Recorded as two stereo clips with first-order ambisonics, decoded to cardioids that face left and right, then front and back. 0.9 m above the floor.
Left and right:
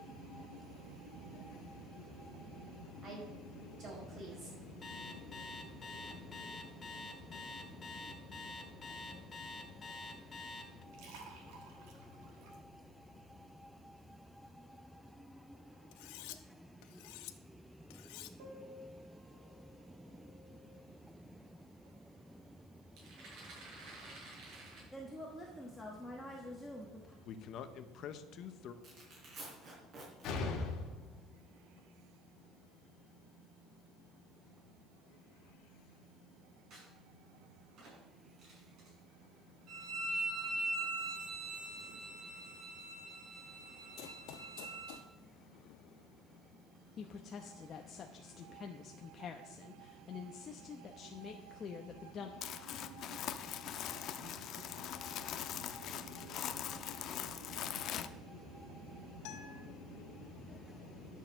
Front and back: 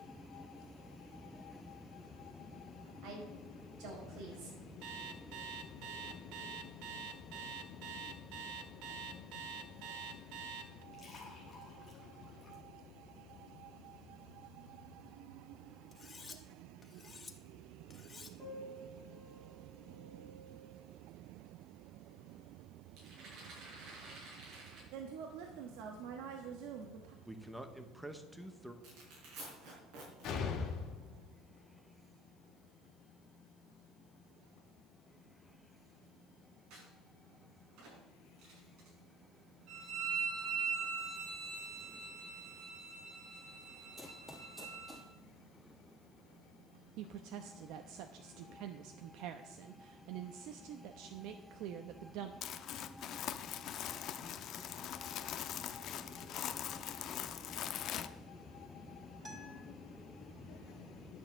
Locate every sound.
3.0 s a woman speaking: 145° right, 5 m
4.8 s an alarm clock: 160° left, 1.3 m
10.9 s a splash: 75° right, 3 m
15.9 s cutlery clinking: 75° left, 0.8 m
18.4 s a piano: 75° right, 4 m
23.0 s a rattle: 135° right, 5.5 m
24.9 s a woman speaking: 175° left, 1.3 m
27.2 s a man speaking: 95° left, 0.9 m
28.8 s tearing paper: 145° right, 4.5 m
30.2 s an explosion: 45° left, 1.8 m
36.7 s a crack: 145° right, 6.5 m
39.7 s a violin: 135° right, 3 m
44.0 s running footsteps: 85° left, 1.3 m; by 45.1 s 95° left, 2 m
47.0 s a woman speaking: 150° left, 0.7 m
52.4 s crumpling: 45° left, 0.5 m
59.2 s a guitar: 95° left, 2 m